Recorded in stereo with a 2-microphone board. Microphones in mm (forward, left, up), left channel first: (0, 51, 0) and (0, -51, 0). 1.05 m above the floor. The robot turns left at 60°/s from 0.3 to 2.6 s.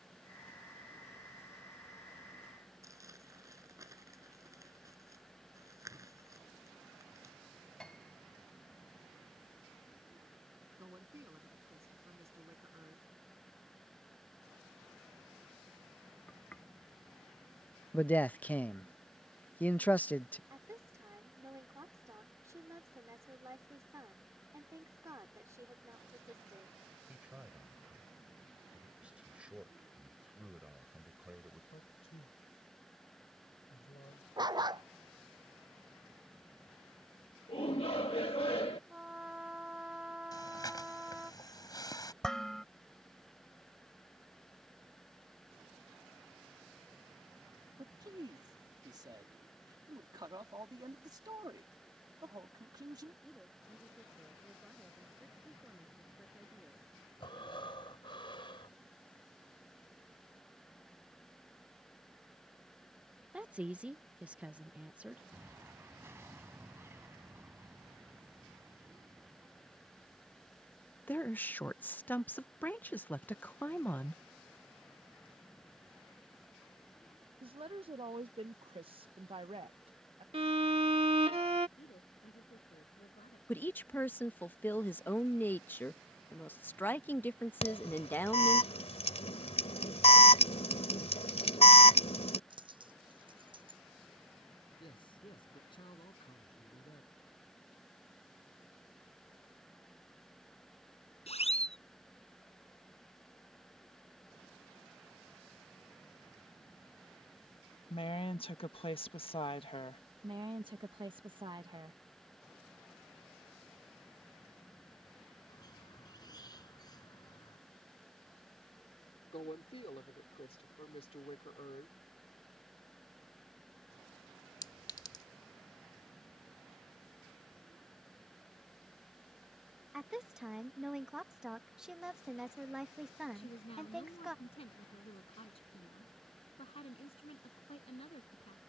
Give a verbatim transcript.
Go and feel about Christopher, Mister Wicker urged. But death came. He entrusted to At this time, knowing Klopstock, she loves him as her likely son, and thanks God that she has not persisted. He tried on the coat. It was too short, and he threw it off and declared it would look too bourgeois. But please, he said, you would cut off all the end of the story. The whole conclusion. Edith and her sister regarded the strict conformance with such ideas. That's easy, his cousin answered. There are short stumps of branches left to climb on. His letters had always been crisp and direct. Would each person fulfill his own nature, the most striking differences in endowment? Yes, yes, the child all comes to do that. Marion took a place beside her. Marion took a place beside her. Go and feel of it, Christopher, Mister Wicker urged. At this time, knowing Klopstock, she loves him as her lively son, she was now and thanks no more God content with her little cottage piano, but had an instrument of quite another capacity.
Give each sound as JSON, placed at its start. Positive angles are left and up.
{"t": 2.8, "sound": "crumpling", "side_deg": -30}
{"t": 7.8, "sound": "a piano", "side_deg": 5}
{"t": 10.8, "sound": "a woman speaking", "side_deg": -25}
{"t": 16.3, "sound": "knocking", "side_deg": 15}
{"t": 17.9, "sound": "a man speaking", "side_deg": 15}
{"t": 20.5, "sound": "a woman speaking", "side_deg": -30}
{"t": 27.1, "sound": "a man speaking", "side_deg": -10}
{"t": 31.7, "sound": "a man speaking", "side_deg": 80}
{"t": 34.4, "sound": "a dog barking", "side_deg": -45}
{"t": 37.5, "sound": "a shout", "side_deg": 65}
{"t": 38.9, "sound": "a trumpet", "side_deg": -10}
{"t": 40.3, "sound": "breathing", "side_deg": 40}
{"t": 42.2, "sound": "dishes clattering", "side_deg": 5}
{"t": 47.8, "sound": "a man speaking", "side_deg": -40}
{"t": 53.2, "sound": "a woman speaking", "side_deg": 0}
{"t": 57.2, "sound": "breathing", "side_deg": 55}
{"t": 63.3, "sound": "a woman speaking", "side_deg": -10}
{"t": 65.3, "sound": "an explosion", "side_deg": -25}
{"t": 71.1, "sound": "a woman speaking", "side_deg": 15}
{"t": 77.4, "sound": "a woman speaking", "side_deg": -65}
{"t": 80.3, "sound": "a violin", "side_deg": -70}
{"t": 81.8, "sound": "a woman speaking", "side_deg": 90}
{"t": 83.5, "sound": "a woman speaking", "side_deg": 20}
{"t": 87.6, "sound": "an alarm", "side_deg": 85}
{"t": 92.5, "sound": "a dropped coin", "side_deg": -50}
{"t": 94.8, "sound": "a man speaking", "side_deg": 50}
{"t": 101.3, "sound": "a siren", "side_deg": 85}
{"t": 107.9, "sound": "a woman speaking", "side_deg": 60}
{"t": 110.2, "sound": "a woman speaking", "side_deg": -50}
{"t": 115.5, "sound": "a squeak", "side_deg": 40}
{"t": 119.3, "sound": "a woman speaking", "side_deg": 70}
{"t": 124.6, "sound": "a clink", "side_deg": 40}
{"t": 129.9, "sound": "a woman speaking", "side_deg": -5}
{"t": 133.3, "sound": "a woman speaking", "side_deg": 70}